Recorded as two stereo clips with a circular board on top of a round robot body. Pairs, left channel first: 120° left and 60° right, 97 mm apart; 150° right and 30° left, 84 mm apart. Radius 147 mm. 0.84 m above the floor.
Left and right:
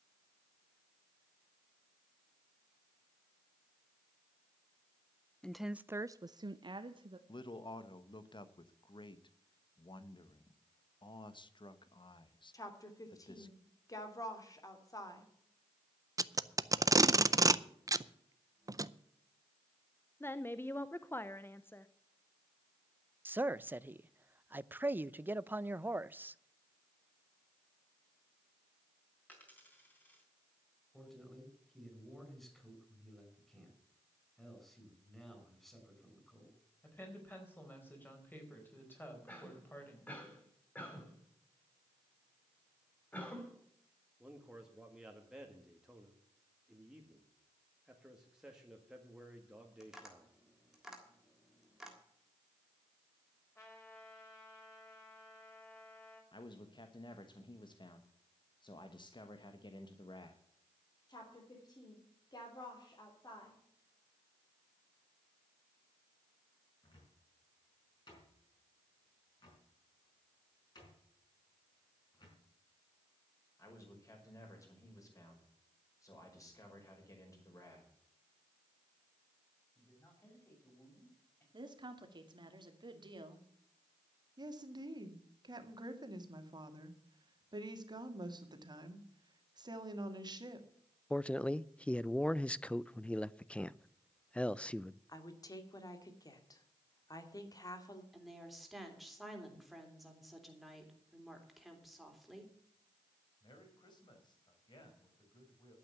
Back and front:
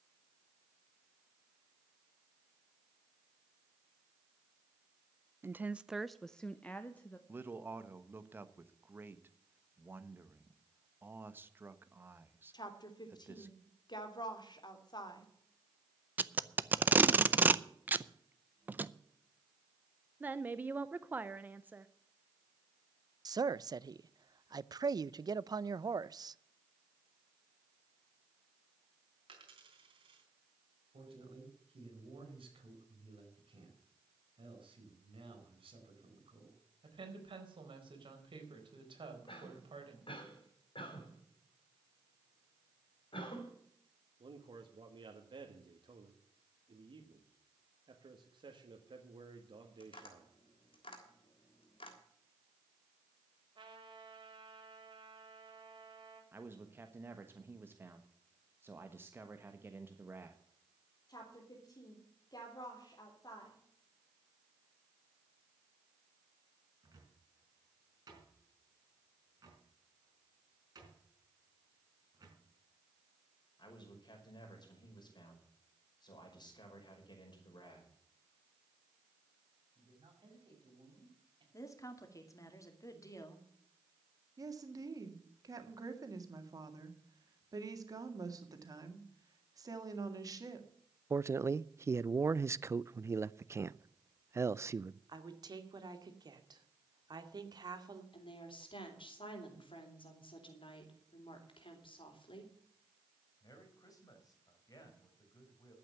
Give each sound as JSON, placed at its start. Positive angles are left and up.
{"t": 5.4, "sound": "a woman speaking", "azimuth_deg": 50, "distance_m": 0.6}
{"t": 7.3, "sound": "a man speaking", "azimuth_deg": 95, "distance_m": 1.2}
{"t": 12.5, "sound": "a woman speaking", "azimuth_deg": 175, "distance_m": 2.5}
{"t": 16.2, "sound": "tape being pulled", "azimuth_deg": -30, "distance_m": 0.8}
{"t": 20.2, "sound": "a woman speaking", "azimuth_deg": 75, "distance_m": 0.8}
{"t": 23.2, "sound": "a man speaking", "azimuth_deg": 5, "distance_m": 0.6}
{"t": 29.3, "sound": "a dropped coin", "azimuth_deg": 45, "distance_m": 3.5}
{"t": 30.9, "sound": "a man speaking", "azimuth_deg": 35, "distance_m": 4.5}
{"t": 36.8, "sound": "a woman speaking", "azimuth_deg": 50, "distance_m": 4.0}
{"t": 39.3, "sound": "a cough", "azimuth_deg": -165, "distance_m": 5.0}
{"t": 44.2, "sound": "a man speaking", "azimuth_deg": 25, "distance_m": 1.8}
{"t": 49.8, "sound": "tapping", "azimuth_deg": -145, "distance_m": 3.5}
{"t": 53.5, "sound": "a trumpet", "azimuth_deg": 55, "distance_m": 5.5}
{"t": 56.3, "sound": "a man speaking", "azimuth_deg": 90, "distance_m": 1.3}
{"t": 61.1, "sound": "a woman speaking", "azimuth_deg": 170, "distance_m": 3.5}
{"t": 66.8, "sound": "a cupboard door", "azimuth_deg": 75, "distance_m": 4.5}
{"t": 73.6, "sound": "a man speaking", "azimuth_deg": 180, "distance_m": 5.5}
{"t": 79.8, "sound": "a man speaking", "azimuth_deg": 55, "distance_m": 7.5}
{"t": 81.5, "sound": "a woman speaking", "azimuth_deg": -100, "distance_m": 2.5}
{"t": 84.4, "sound": "a woman speaking", "azimuth_deg": -15, "distance_m": 2.0}
{"t": 91.1, "sound": "a man speaking", "azimuth_deg": 50, "distance_m": 0.5}
{"t": 95.1, "sound": "a woman speaking", "azimuth_deg": 70, "distance_m": 2.0}
{"t": 98.1, "sound": "a woman speaking", "azimuth_deg": -150, "distance_m": 3.5}
{"t": 103.4, "sound": "a man speaking", "azimuth_deg": 165, "distance_m": 4.5}